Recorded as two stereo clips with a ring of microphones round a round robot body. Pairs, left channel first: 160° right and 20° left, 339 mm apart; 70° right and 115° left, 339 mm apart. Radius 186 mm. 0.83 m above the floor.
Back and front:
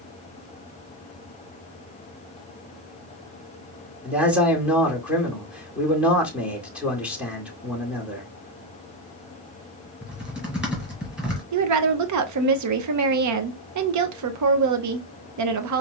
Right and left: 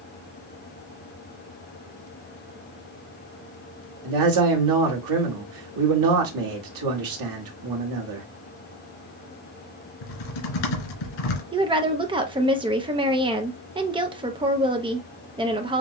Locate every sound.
4.0 s a man speaking: 110° left, 2 m
10.0 s typing on a keyboard: 65° right, 1.8 m
11.5 s a woman speaking: 40° left, 0.7 m